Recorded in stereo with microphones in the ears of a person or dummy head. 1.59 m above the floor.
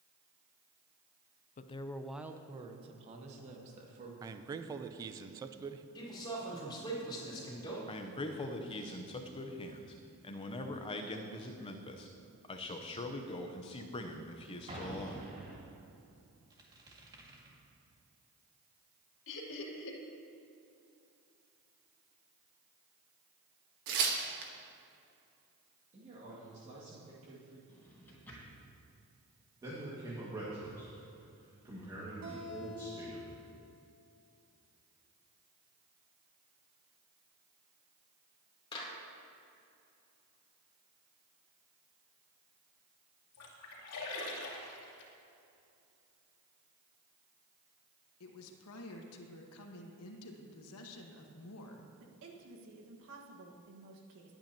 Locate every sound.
1.6 s a man speaking: 40° left (ahead or behind), 0.6 m; by 4.1 s 40° right (ahead or behind), 2.5 m
4.2 s a man speaking: 20° right (ahead or behind), 0.5 m
6.0 s a man speaking: 25° left (ahead or behind), 3.5 m
7.9 s a man speaking: 20° left (ahead or behind), 0.8 m
14.7 s an explosion: 30° right (ahead or behind), 4.5 m
16.5 s a squeak: 20° right (ahead or behind), 2 m
19.3 s laughter: 70° left (ahead or behind), 2 m
23.9 s tearing paper: 50° right (ahead or behind), 1.2 m
25.9 s a man speaking: 35° right (ahead or behind), 2 m
27.7 s a drawer: 10° left (ahead or behind), 3 m
29.6 s a man speaking: 20° right (ahead or behind), 2.0 m
32.2 s a guitar: 45° right (ahead or behind), 1.8 m
38.7 s a clap: 25° left (ahead or behind), 2 m
43.3 s a splash: 90° left, 2.5 m
48.2 s a woman speaking: 85° left, 1.5 m
52.0 s a woman speaking: 70° right (ahead or behind), 1.6 m